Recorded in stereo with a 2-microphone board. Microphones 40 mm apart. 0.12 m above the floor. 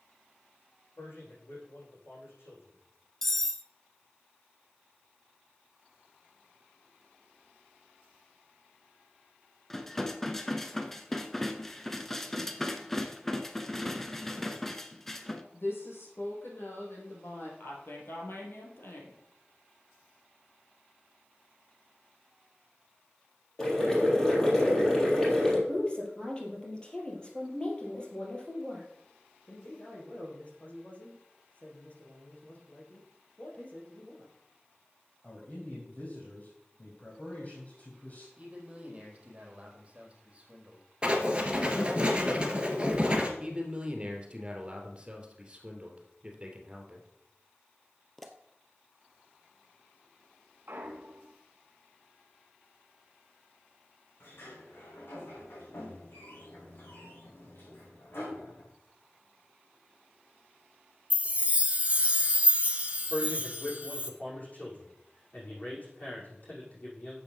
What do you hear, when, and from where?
1.0 s a man speaking: 75° left (ahead or behind), 6 m
3.2 s cutlery clinking: 10° left (ahead or behind), 0.7 m
9.7 s dishes clattering: 10° left (ahead or behind), 0.9 m
15.5 s a woman speaking: 70° left (ahead or behind), 5.5 m
17.6 s a woman speaking: 65° left (ahead or behind), 3 m
23.6 s boiling: 15° left (ahead or behind), 3.5 m
25.7 s a woman speaking: 25° left (ahead or behind), 3.5 m
29.5 s a man speaking: 40° left (ahead or behind), 4 m
35.2 s a man speaking: 40° left (ahead or behind), 4 m
38.4 s a man speaking: 30° right (ahead or behind), 3.5 m
41.0 s writing: 25° right (ahead or behind), 1.9 m
43.4 s a man speaking: 20° right (ahead or behind), 2.5 m
48.2 s a pop: 5° left (ahead or behind), 1.2 m
50.7 s a clunk: 55° right (ahead or behind), 1.1 m
54.2 s a sliding door: 70° left (ahead or behind), 4.5 m
61.1 s a chime: 30° right (ahead or behind), 1.1 m
63.1 s a man speaking: 45° left (ahead or behind), 5 m